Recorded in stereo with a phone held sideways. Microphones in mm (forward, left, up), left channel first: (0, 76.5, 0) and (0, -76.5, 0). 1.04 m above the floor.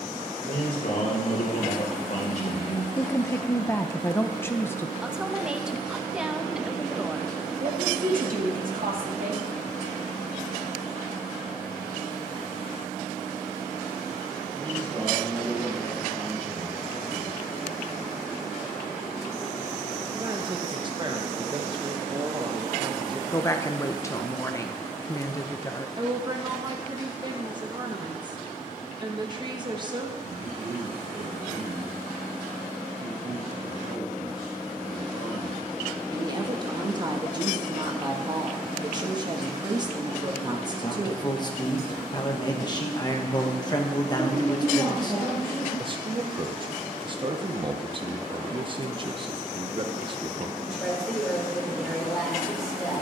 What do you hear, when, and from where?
0.4 s a man speaking: 55° left (ahead or behind), 3.5 m; by 2.9 s 40° left (ahead or behind), 1.8 m
3.0 s a woman speaking: 15° left (ahead or behind), 0.6 m
5.0 s a woman speaking: 5° right (ahead or behind), 0.8 m
7.6 s a woman speaking: 65° right (ahead or behind), 1.6 m
14.6 s a man speaking: 40° right (ahead or behind), 2.5 m
20.2 s a man speaking: 30° right (ahead or behind), 0.7 m
23.3 s a woman speaking: 20° left (ahead or behind), 0.7 m
26.0 s a woman speaking: 30° right (ahead or behind), 1.2 m
30.2 s a man speaking: 60° right (ahead or behind), 4 m
36.1 s a woman speaking: 30° right (ahead or behind), 1.2 m
40.8 s a man speaking: 30° left (ahead or behind), 1.3 m
44.2 s a woman speaking: 20° right (ahead or behind), 3 m
45.8 s a man speaking: 35° right (ahead or behind), 0.8 m
50.6 s a woman speaking: centre (ahead or behind), 4 m